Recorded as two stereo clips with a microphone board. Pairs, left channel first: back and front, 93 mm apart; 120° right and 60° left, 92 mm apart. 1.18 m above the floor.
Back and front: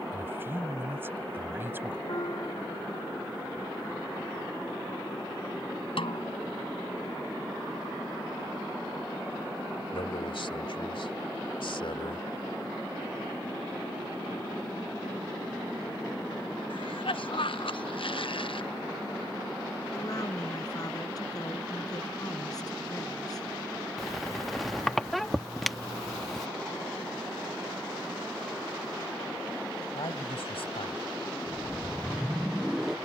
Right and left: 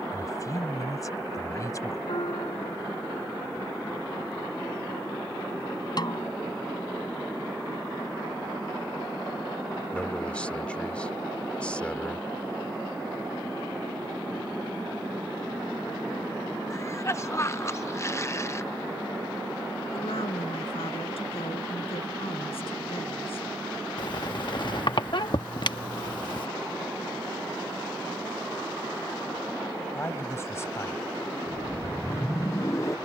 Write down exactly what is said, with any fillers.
In a few minutes, the lights were on. Number of centuries, et cetera. Why did this respond?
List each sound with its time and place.
0.1 s a man speaking: 65° right
2.1 s a piano: 140° right
6.0 s a snare drum: 160° right
9.9 s a man speaking: 165° left
16.7 s a cough: 175° right
19.9 s a woman speaking: 130° right
24.0 s a squeak: 90° right
29.9 s a man speaking: straight behind
31.5 s a whoosh: 80° right